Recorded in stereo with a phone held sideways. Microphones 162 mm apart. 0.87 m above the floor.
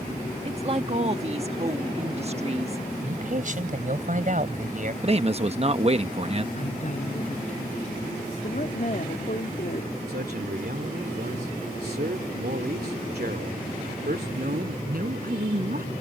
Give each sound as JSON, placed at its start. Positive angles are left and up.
{"t": 0.5, "sound": "a woman speaking", "side_deg": -40}
{"t": 3.0, "sound": "a man speaking", "side_deg": -55}
{"t": 5.0, "sound": "a man speaking", "side_deg": -40}
{"t": 6.5, "sound": "a man speaking", "side_deg": 45}
{"t": 8.4, "sound": "a woman speaking", "side_deg": 55}
{"t": 10.1, "sound": "a man speaking", "side_deg": -80}
{"t": 14.8, "sound": "a woman speaking", "side_deg": -65}